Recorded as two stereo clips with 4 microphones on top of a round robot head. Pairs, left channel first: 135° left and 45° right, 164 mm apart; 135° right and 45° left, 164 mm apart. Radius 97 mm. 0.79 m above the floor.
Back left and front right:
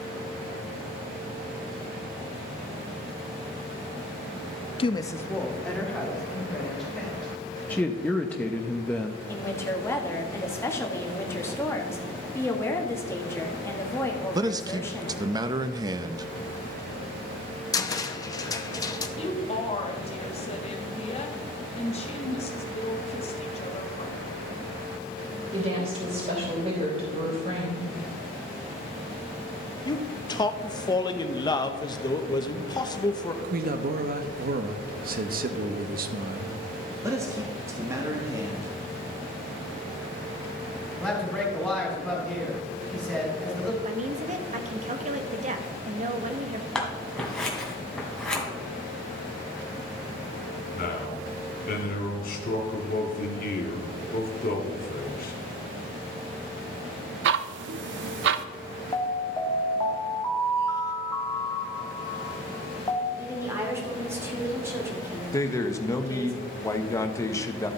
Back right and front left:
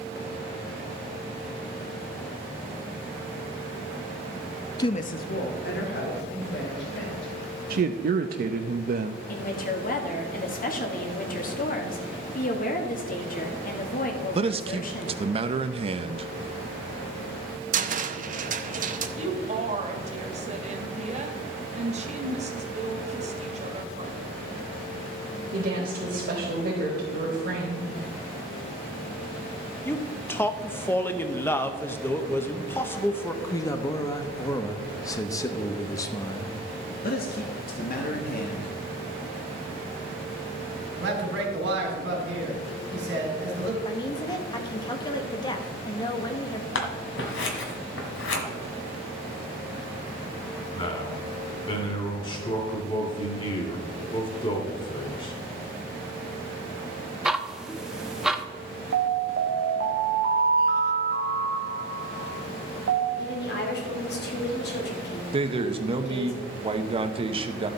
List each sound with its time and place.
4.8 s a woman speaking: 170° left, 0.5 m; by 7.3 s 135° right, 4 m
7.7 s a man speaking: 55° left, 0.6 m
9.3 s a woman speaking: 155° right, 1.8 m
14.3 s a man speaking: 10° left, 0.6 m
17.7 s a cupboard door: 70° left, 0.9 m
19.2 s a woman speaking: 85° left, 1.8 m
25.5 s a woman speaking: 10° left, 4 m
29.9 s a man speaking: 165° left, 1.0 m
33.4 s a man speaking: 65° right, 0.9 m
37.0 s a man speaking: 115° right, 1.4 m
41.0 s a man speaking: 45° left, 3.5 m
43.9 s a woman speaking: 75° right, 1.3 m
46.8 s scissors: 140° right, 1.9 m
50.8 s a man speaking: 165° left, 2.5 m
57.2 s ticking: 40° right, 0.5 m
58.9 s an alarm: 60° left, 1.5 m
63.2 s a woman speaking: 120° right, 2.5 m
65.3 s a man speaking: 75° left, 0.9 m